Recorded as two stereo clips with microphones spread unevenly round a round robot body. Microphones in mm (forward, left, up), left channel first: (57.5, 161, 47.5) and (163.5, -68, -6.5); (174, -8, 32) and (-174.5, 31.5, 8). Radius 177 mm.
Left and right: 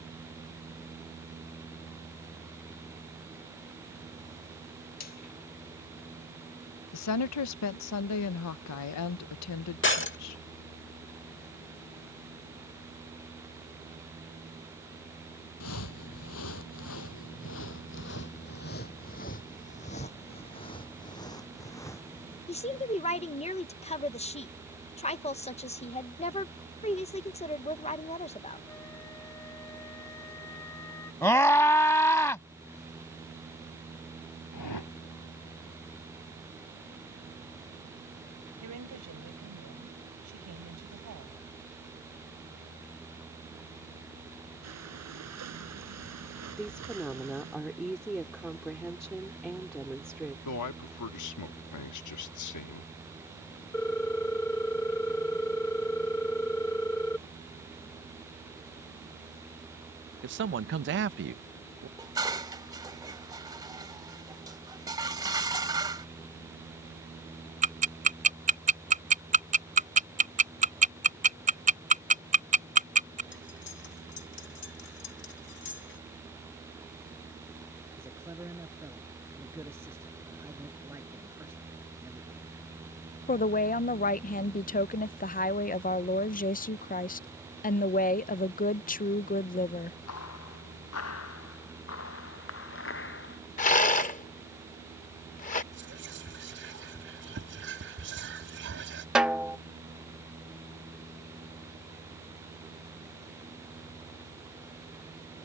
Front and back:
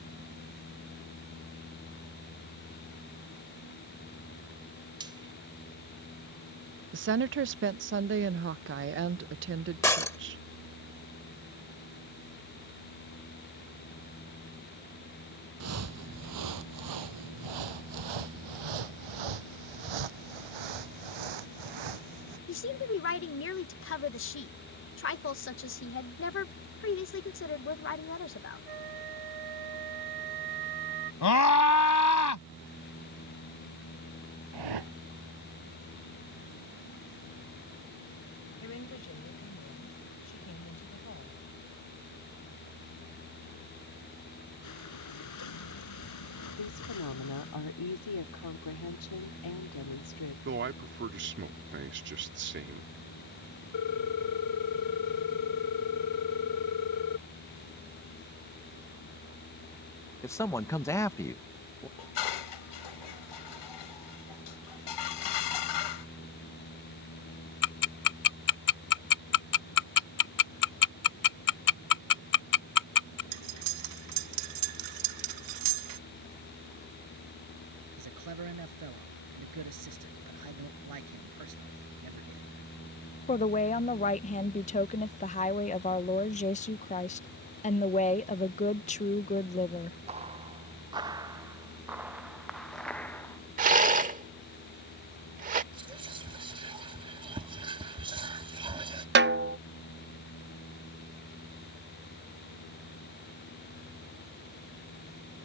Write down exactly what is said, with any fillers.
The senator spent Sunday in Hawkeye and attended church. He seemed to be riding merely to cover the sheep, trifles such as he had never previously considered worth writing letters about. Ah! Hearing Virginia come in, she came into the hall. These phenomena are easy of comprehension and demonstration. No, I prefer to smoke things just the same. If someone comes after you, For the way on the right hand betokeneth the highway of our Lord Jesu Christ, and the way of a good, true, good liver.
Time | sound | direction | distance
5.0 | frying | 95° left | ?
6.9 | a woman speaking | 125° left | ?
9.8 | breaking glass | 75° left | ?
15.6 | footsteps | 125° left | ?
22.5 | a woman speaking | 45° left | ?
28.7 | a flute | 165° right | ?
31.2 | a scream | 35° left | ?
34.5 | a whoosh | 150° left | ?
38.6 | a woman speaking | 60° right | ?
44.6 | breathing | 50° right | ?
46.6 | a woman speaking | 25° left | ?
50.5 | a man speaking | 115° left | ?
53.7 | a ringtone | 35° left | ?
60.2 | a man speaking | 90° right | ?
62.0 | dishes clattering | 10° left | ?
67.6 | ticking | straight ahead | ?
73.3 | cutlery clinking | 160° left | ?
78.0 | a man speaking | 150° right | ?
83.3 | a woman speaking | 55° left | ?
90.1 | footsteps | 100° left | ?
93.6 | a rattle | 110° left | ?
95.7 | whispering | 110° right | ?
99.2 | a snare drum | 140° right | ?